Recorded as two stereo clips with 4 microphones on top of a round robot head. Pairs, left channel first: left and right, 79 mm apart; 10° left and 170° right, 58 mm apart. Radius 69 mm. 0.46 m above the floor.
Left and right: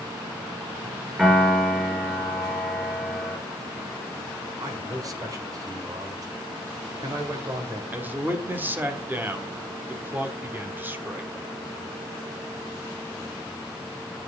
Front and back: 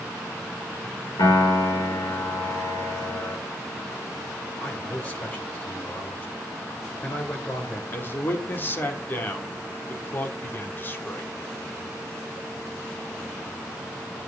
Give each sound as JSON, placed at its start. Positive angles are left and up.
{"t": 1.2, "sound": "a piano", "azimuth_deg": -5, "distance_m": 6.0}
{"t": 4.6, "sound": "a man speaking", "azimuth_deg": -55, "distance_m": 2.5}
{"t": 7.9, "sound": "a man speaking", "azimuth_deg": -30, "distance_m": 1.8}